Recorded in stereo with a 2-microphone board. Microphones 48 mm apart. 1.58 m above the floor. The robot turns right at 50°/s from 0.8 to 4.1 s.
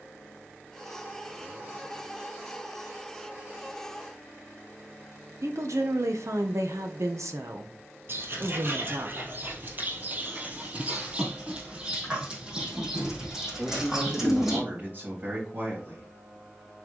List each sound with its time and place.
5.4 s a woman speaking: 85° right, 1.3 m
8.1 s footsteps: 50° right (ahead or behind), 2.5 m; by 14.6 s 5° right (ahead or behind), 4.5 m
13.6 s a man speaking: 40° right (ahead or behind), 3.5 m